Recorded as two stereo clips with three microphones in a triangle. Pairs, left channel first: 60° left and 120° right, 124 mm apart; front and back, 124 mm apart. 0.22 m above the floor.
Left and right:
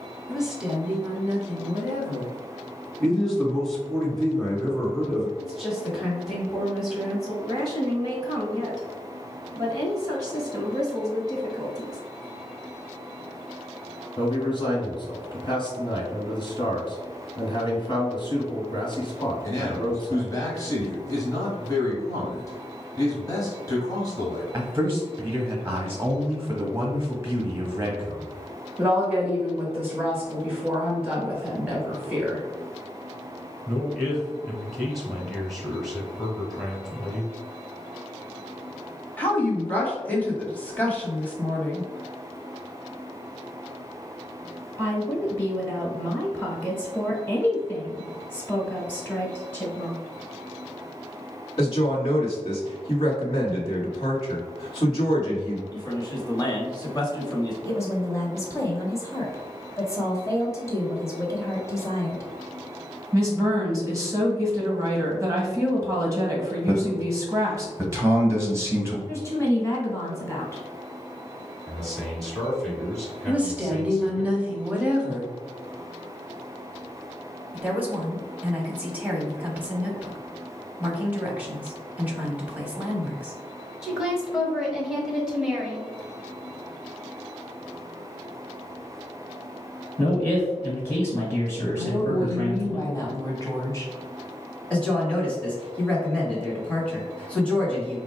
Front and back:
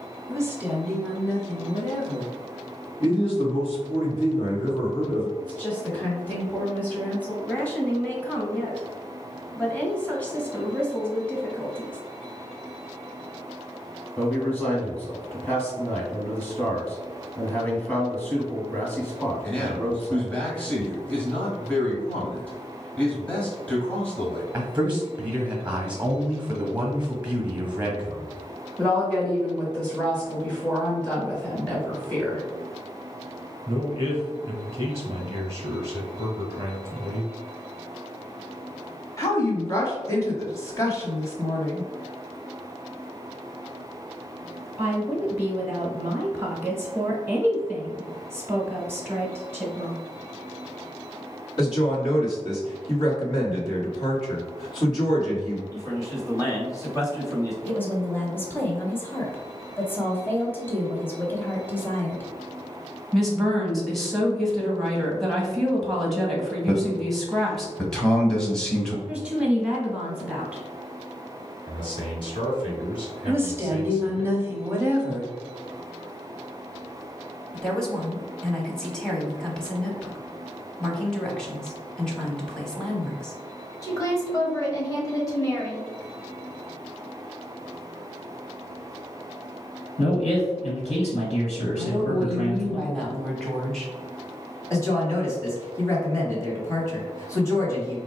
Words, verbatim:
We're standing on nothing, whatever. It is the most sporting thing I've ever heard of. It's just the kind of thing poor Mister Ansel. Rationing may come yet, but any such system bristles with difficulties. Toby resigned himself to pass the night under the stars, and having found a suitable grassy spot, and Adams, whose back sinew is not very prominent, it is best to cross the lake. At first, Peter had eyes only for the wonderful beauty of Redcoat. But I'll get even with this rascal before I'm done with him, never fear. No if in the case, my dear sir, said Berger triumphantly. How you rushed into the discussion this morning. I wouldn't be without my pockets for anything, spoke up Striped Chipmunk. As John noticed this, he recommended their departure. So George and he... He furnishes the land, sequestered from the... It was when the lad was playing on his harp, but Saul failed to do what his wicked heart desired. Miss Burns is so gifted a writer that I feel apologetic for using these scraps. But Tom doesn't seem to... There's too many vagabonds about. And the same Starfingers... We're standing on nothing, whatever. There was one, and I could see Terry with compass and notebook, marking directions and trying to place landmarks. She glanced over it and handed it to Mary. No if in the case, my dear sir, said Berger. What do you mean by that, Lord George? As John noticed this, he recommended their departure. So George and he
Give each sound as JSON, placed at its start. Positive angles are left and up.
{"t": 0.3, "sound": "a woman speaking", "azimuth_deg": 150, "distance_m": 1.0}
{"t": 3.0, "sound": "a man speaking", "azimuth_deg": -25, "distance_m": 1.7}
{"t": 5.4, "sound": "a woman speaking", "azimuth_deg": -40, "distance_m": 1.5}
{"t": 7.4, "sound": "a woman speaking", "azimuth_deg": -75, "distance_m": 1.5}
{"t": 14.2, "sound": "a man speaking", "azimuth_deg": 65, "distance_m": 1.6}
{"t": 19.4, "sound": "a man speaking", "azimuth_deg": 65, "distance_m": 1.7}
{"t": 24.5, "sound": "a man speaking", "azimuth_deg": -130, "distance_m": 1.1}
{"t": 28.8, "sound": "a woman speaking", "azimuth_deg": -65, "distance_m": 1.4}
{"t": 33.7, "sound": "a man speaking", "azimuth_deg": 150, "distance_m": 1.2}
{"t": 39.2, "sound": "a woman speaking", "azimuth_deg": 0, "distance_m": 1.1}
{"t": 44.8, "sound": "a woman speaking", "azimuth_deg": 120, "distance_m": 1.1}
{"t": 51.6, "sound": "a woman speaking", "azimuth_deg": 20, "distance_m": 1.3}
{"t": 55.7, "sound": "a man speaking", "azimuth_deg": 40, "distance_m": 1.3}
{"t": 57.6, "sound": "a woman speaking", "azimuth_deg": 45, "distance_m": 1.1}
{"t": 63.1, "sound": "a woman speaking", "azimuth_deg": -85, "distance_m": 1.4}
{"t": 66.7, "sound": "a man speaking", "azimuth_deg": -80, "distance_m": 1.3}
{"t": 69.1, "sound": "a woman speaking", "azimuth_deg": 105, "distance_m": 1.4}
{"t": 71.7, "sound": "a man speaking", "azimuth_deg": -25, "distance_m": 2.0}
{"t": 73.3, "sound": "a woman speaking", "azimuth_deg": -175, "distance_m": 0.9}
{"t": 77.5, "sound": "a woman speaking", "azimuth_deg": -70, "distance_m": 0.9}
{"t": 83.8, "sound": "a woman speaking", "azimuth_deg": -40, "distance_m": 1.4}
{"t": 90.0, "sound": "a man speaking", "azimuth_deg": -20, "distance_m": 1.9}
{"t": 91.8, "sound": "a woman speaking", "azimuth_deg": 80, "distance_m": 1.4}
{"t": 94.7, "sound": "a woman speaking", "azimuth_deg": -5, "distance_m": 1.5}